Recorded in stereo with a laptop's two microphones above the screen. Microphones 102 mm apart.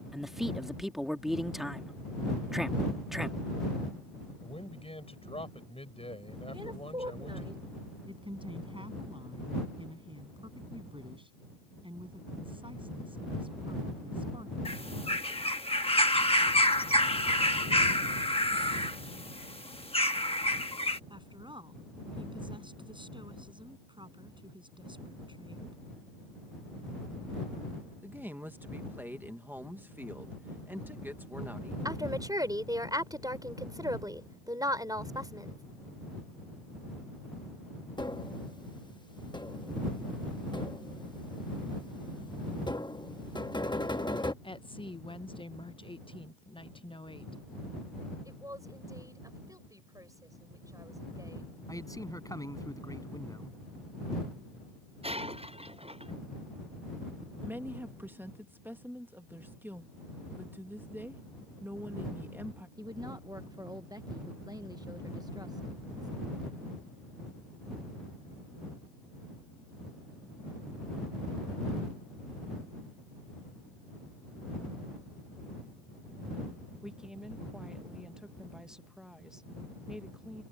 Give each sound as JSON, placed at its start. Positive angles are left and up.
{"t": 0.1, "sound": "a man speaking", "side_deg": -5}
{"t": 4.4, "sound": "a man speaking", "side_deg": 75}
{"t": 6.5, "sound": "a woman speaking", "side_deg": -60}
{"t": 8.1, "sound": "a woman speaking", "side_deg": -60}
{"t": 14.7, "sound": "a bird", "side_deg": 70}
{"t": 21.1, "sound": "a woman speaking", "side_deg": -50}
{"t": 28.0, "sound": "a woman speaking", "side_deg": -20}
{"t": 31.9, "sound": "a woman speaking", "side_deg": -40}
{"t": 38.0, "sound": "tapping", "side_deg": 50}
{"t": 44.4, "sound": "a woman speaking", "side_deg": 60}
{"t": 48.2, "sound": "a woman speaking", "side_deg": -35}
{"t": 51.7, "sound": "a man speaking", "side_deg": 35}
{"t": 55.0, "sound": "breaking glass", "side_deg": -75}
{"t": 57.4, "sound": "a woman speaking", "side_deg": -20}
{"t": 62.8, "sound": "a woman speaking", "side_deg": -40}
{"t": 76.8, "sound": "a woman speaking", "side_deg": -5}